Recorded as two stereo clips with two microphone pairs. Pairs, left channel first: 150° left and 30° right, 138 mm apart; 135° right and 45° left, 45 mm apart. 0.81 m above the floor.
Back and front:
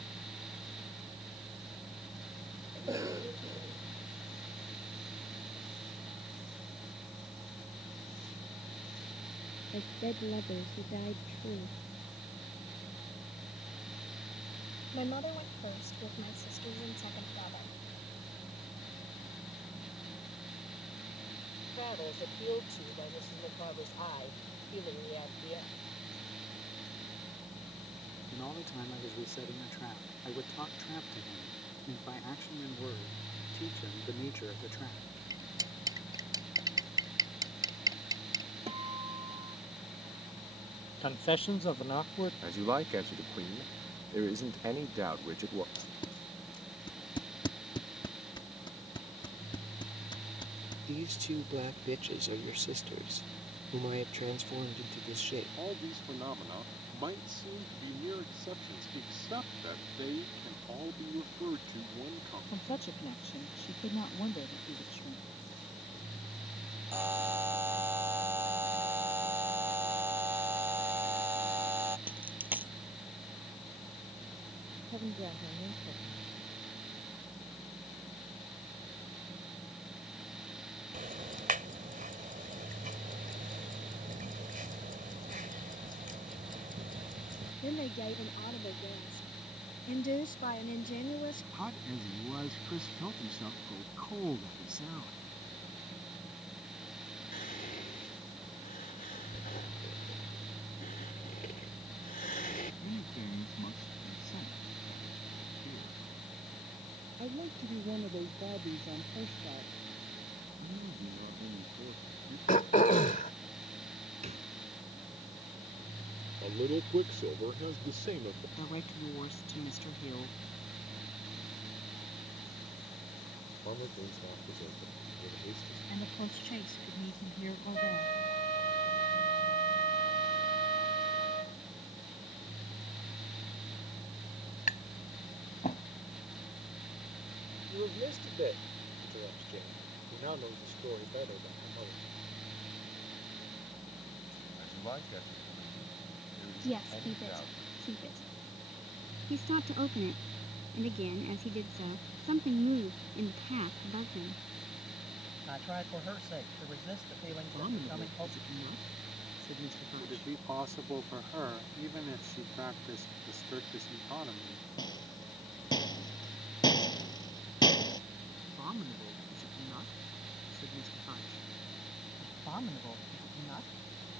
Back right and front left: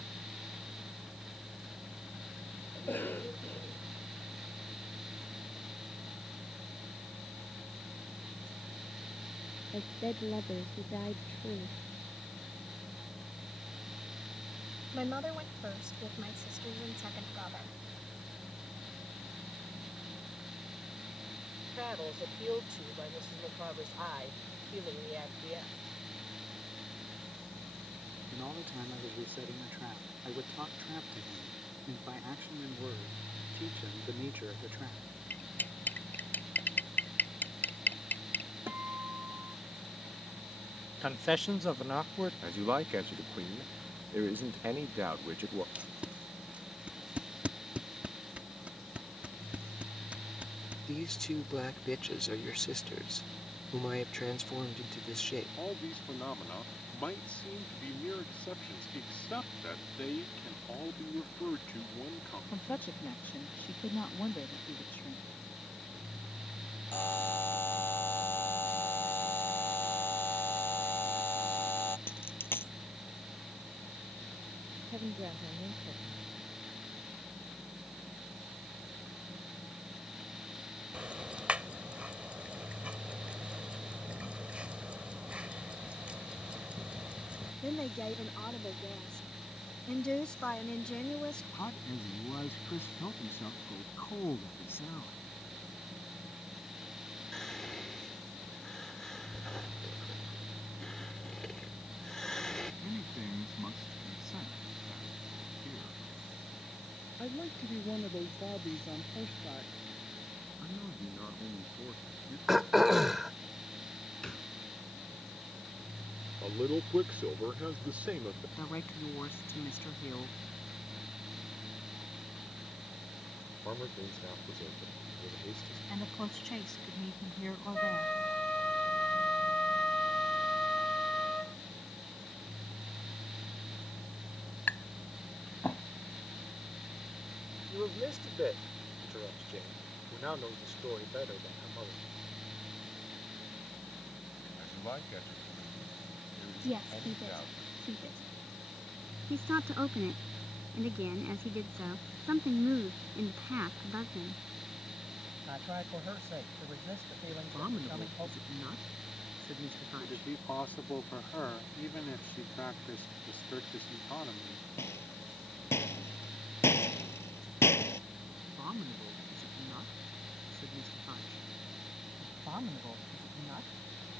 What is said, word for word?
At that level, he died too. My mother went first with my sisters and second brother. Travis appealed to by Missus McCarver's eye, feeling the acquiesced. In all the time I was resetting the trap, I would talk trap to him, and by action and word, teach him the nature of the trap. Confessions of an Awkward... As you like, answered the Queen. There isn't any doubt which it was. These two black bitches are your sisters, whom I have transformed into this shape. All these phenomena might seem to be mere exceptions, except that they can all be referred to one company. From such a connection, she could not wonder that he would shrink. Heaven grant our new couple. Then they gave an audible gasp, induced by an ingenuous... Hot as he was, Chris felt himself go cold at the sound. Anything must consent to fear. I'd like to be one of those bobbies on horseback. I know you are only four. A little quicksilver has the same effect. Direct yours to Mister Hill. Farmer Green's mouth was open, and with a hasty... And a post-chase could meet him here or there. You have missed a bit, interrupts Jane, who now knows the story better than her mother. As you like, answered the Queen. Yes, keep it. Keep it. He stopped to open it, and again, as he did so, something moved in the path above him. I tried for her sake to resist the feelings of becoming hopeless. Not, said Mister Hush. Would it be possible for her, even if she practiced the strictest economy? Abominable, is it not? Said Mister Hush. Abominable, is it not?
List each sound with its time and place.
2.8 s a cough: 95° right
9.7 s a woman speaking: 170° left
14.9 s a woman speaking: 115° left
21.8 s a woman speaking: 110° left
28.3 s a man speaking: 85° left
35.3 s cutlery clinking: 90° right
38.7 s a guitar: 15° left
41.0 s a man speaking: 125° left
42.4 s a man speaking: 35° left
45.8 s tape being pulled: 100° left
50.9 s a man speaking: 60° right
55.6 s a man speaking: 80° right
62.5 s a woman speaking: 175° right
66.9 s a buzzer: 100° right
72.1 s a dropped coin: 105° right
74.9 s a woman speaking: 30° left
80.9 s ticking: 20° right
87.6 s a woman speaking: 155° left
91.5 s a man speaking: 110° right
97.3 s whispering: 145° left
102.8 s a man speaking: 125° left
107.2 s a woman speaking: 70° right
110.6 s a man speaking: 40° right
112.5 s throat clearing: 130° left
114.2 s a thud: 60° right
116.4 s a man speaking: 10° right
118.6 s a woman speaking: 165° right
123.7 s a man speaking: 155° left
125.9 s a woman speaking: 145° left
127.7 s a flute: 160° left
134.7 s tapping: straight behind
137.7 s a man speaking: 35° right
144.6 s a man speaking: 145° right
146.6 s a woman speaking: 65° left
149.3 s a woman speaking: 15° left
155.5 s a man speaking: 55° left
157.3 s a woman speaking: 5° left
160.0 s a man speaking: 95° right
164.8 s a rattle: 150° right
168.3 s a woman speaking: 40° left
172.2 s a woman speaking: 75° left